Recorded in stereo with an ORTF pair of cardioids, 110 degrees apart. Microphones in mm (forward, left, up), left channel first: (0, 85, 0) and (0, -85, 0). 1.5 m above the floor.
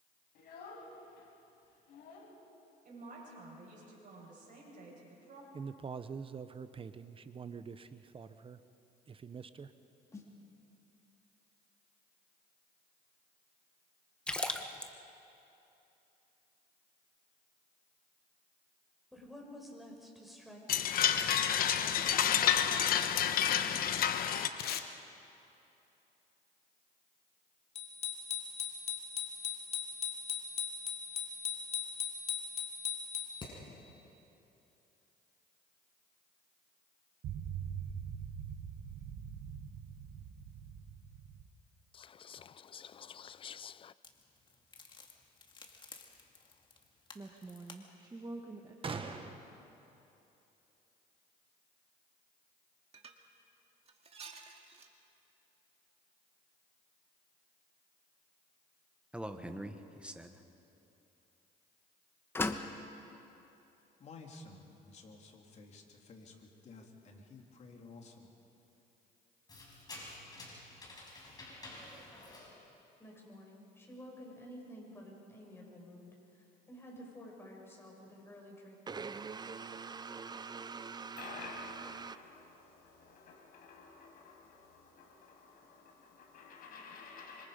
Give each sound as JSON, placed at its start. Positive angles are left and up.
{"t": 0.3, "sound": "a child speaking", "azimuth_deg": 65, "distance_m": 6.5}
{"t": 2.9, "sound": "a man speaking", "azimuth_deg": -50, "distance_m": 9.5}
{"t": 5.5, "sound": "a man speaking", "azimuth_deg": -30, "distance_m": 0.8}
{"t": 10.1, "sound": "a snare drum", "azimuth_deg": 20, "distance_m": 3.0}
{"t": 14.3, "sound": "a splash", "azimuth_deg": 5, "distance_m": 1.4}
{"t": 19.1, "sound": "a woman speaking", "azimuth_deg": 0, "distance_m": 5.5}
{"t": 20.7, "sound": "a chime", "azimuth_deg": 60, "distance_m": 1.2}
{"t": 24.6, "sound": "tape being pulled", "azimuth_deg": 65, "distance_m": 1.2}
{"t": 27.8, "sound": "a bicycle bell", "azimuth_deg": 40, "distance_m": 3.5}
{"t": 33.4, "sound": "hammering", "azimuth_deg": 30, "distance_m": 7.0}
{"t": 37.2, "sound": "an explosion", "azimuth_deg": -65, "distance_m": 1.2}
{"t": 41.9, "sound": "whispering", "azimuth_deg": 30, "distance_m": 0.5}
{"t": 44.0, "sound": "a crack", "azimuth_deg": 30, "distance_m": 2.0}
{"t": 47.1, "sound": "a woman speaking", "azimuth_deg": -25, "distance_m": 1.7}
{"t": 48.8, "sound": "a gunshot", "azimuth_deg": -30, "distance_m": 1.5}
{"t": 52.9, "sound": "dishes clattering", "azimuth_deg": -40, "distance_m": 2.0}
{"t": 59.1, "sound": "a man speaking", "azimuth_deg": -5, "distance_m": 1.5}
{"t": 62.4, "sound": "a door slam", "azimuth_deg": 15, "distance_m": 1.1}
{"t": 64.0, "sound": "a man speaking", "azimuth_deg": 40, "distance_m": 3.5}
{"t": 69.5, "sound": "a squeak", "azimuth_deg": 25, "distance_m": 6.5}
{"t": 73.0, "sound": "a woman speaking", "azimuth_deg": 15, "distance_m": 6.5}
{"t": 78.9, "sound": "a blender", "azimuth_deg": -25, "distance_m": 0.6}
{"t": 81.2, "sound": "a dropped coin", "azimuth_deg": 60, "distance_m": 4.0}